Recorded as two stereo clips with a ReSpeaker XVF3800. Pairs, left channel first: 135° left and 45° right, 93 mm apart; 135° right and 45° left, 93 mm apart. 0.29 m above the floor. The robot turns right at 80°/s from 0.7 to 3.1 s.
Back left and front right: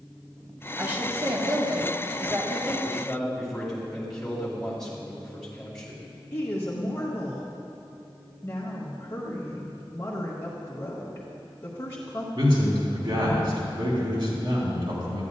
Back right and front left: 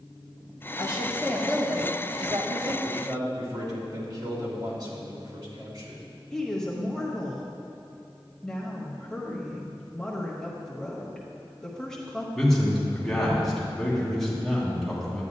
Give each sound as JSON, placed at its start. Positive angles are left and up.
{"t": 0.8, "sound": "a woman speaking", "azimuth_deg": -115, "distance_m": 1.2}
{"t": 2.8, "sound": "a man speaking", "azimuth_deg": 30, "distance_m": 2.5}
{"t": 6.3, "sound": "a woman speaking", "azimuth_deg": 155, "distance_m": 1.2}
{"t": 12.3, "sound": "a man speaking", "azimuth_deg": -50, "distance_m": 2.5}